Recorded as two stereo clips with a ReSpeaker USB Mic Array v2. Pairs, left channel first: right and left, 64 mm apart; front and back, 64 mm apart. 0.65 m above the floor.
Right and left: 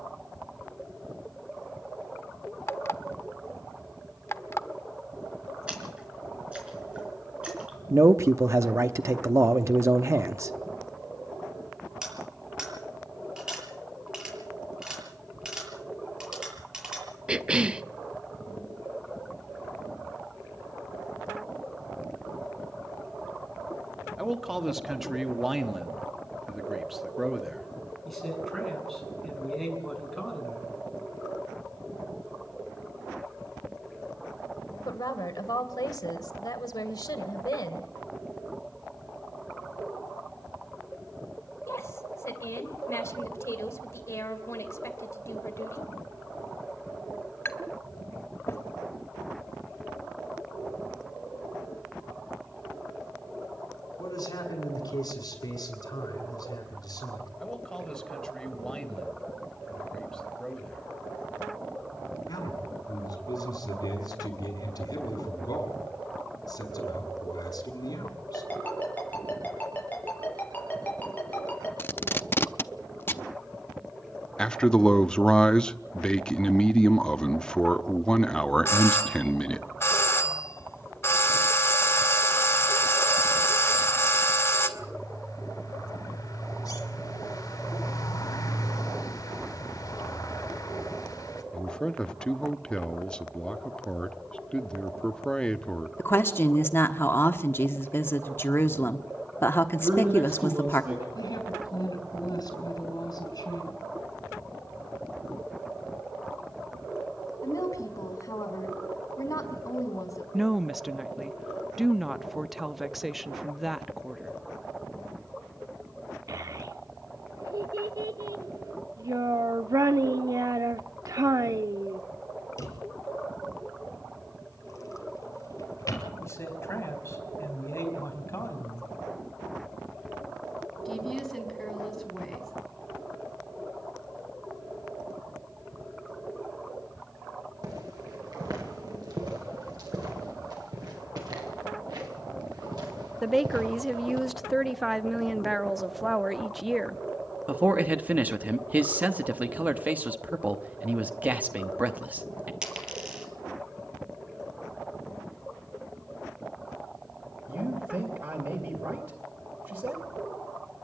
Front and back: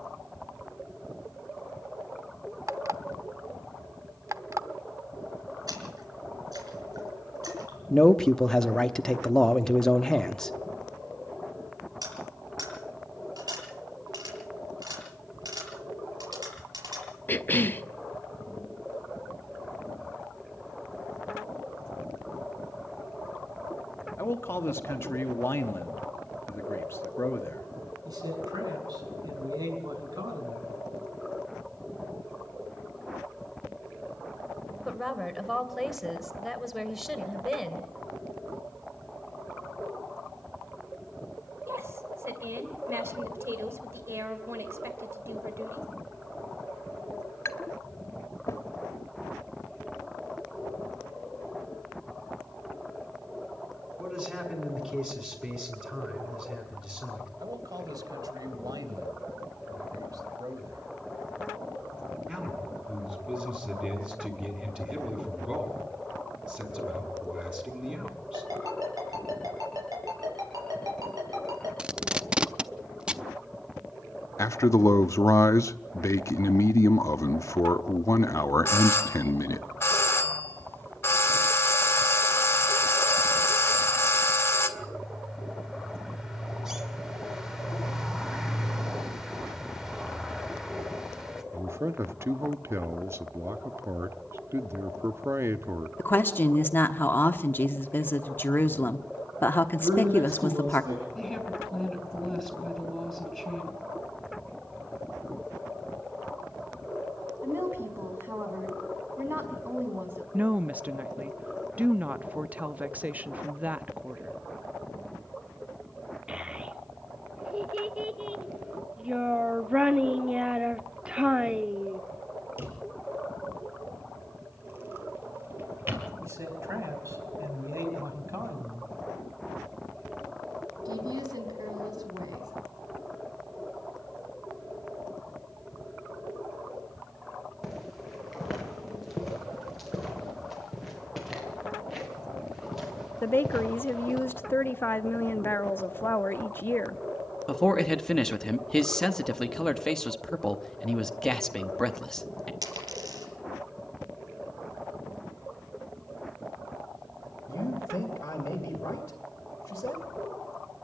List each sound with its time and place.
2.7 s an alarm clock: 140° right, 0.7 m
5.7 s a splash: 160° left, 4.5 m
7.9 s a man speaking: 80° left, 0.8 m
12.0 s cutlery clinking: 165° left, 8.5 m
17.3 s a cough: 30° left, 0.7 m
24.2 s a man speaking: 5° left, 1.3 m
28.1 s a man speaking: straight behind, 8 m
34.9 s a woman speaking: 95° right, 2.5 m
41.7 s a woman speaking: 135° right, 2.5 m
47.5 s tapping: 45° right, 1.7 m
54.0 s a man speaking: 105° right, 7 m
57.4 s a man speaking: 170° right, 3 m
62.3 s a man speaking: 105° right, 6.5 m
68.3 s a ringtone: 155° right, 7 m
71.8 s tape being pulled: 115° right, 0.6 m
74.4 s a man speaking: 20° right, 0.8 m
78.7 s a doorbell: 45° right, 2 m
84.8 s a bird: 100° right, 2 m
91.5 s a man speaking: 165° right, 0.9 m
96.0 s a woman speaking: 50° right, 1.3 m
99.8 s a man speaking: 140° left, 6 m
101.2 s a woman speaking: 90° right, 6 m
107.4 s a woman speaking: 125° right, 4.5 m
110.3 s a woman speaking: 170° left, 0.6 m
116.3 s a child speaking: 110° left, 0.9 m
122.6 s a drawer: 125° right, 3.5 m
126.2 s a man speaking: 135° right, 4 m
130.8 s a woman speaking: straight behind, 4 m
137.6 s footsteps: 90° left, 7.5 m; by 144.2 s 95° left, 4 m
143.2 s a woman speaking: 5° left, 0.6 m
147.5 s a man speaking: 75° left, 1.0 m
152.6 s a dropped coin: 165° left, 3.5 m
157.5 s a man speaking: 50° left, 2.5 m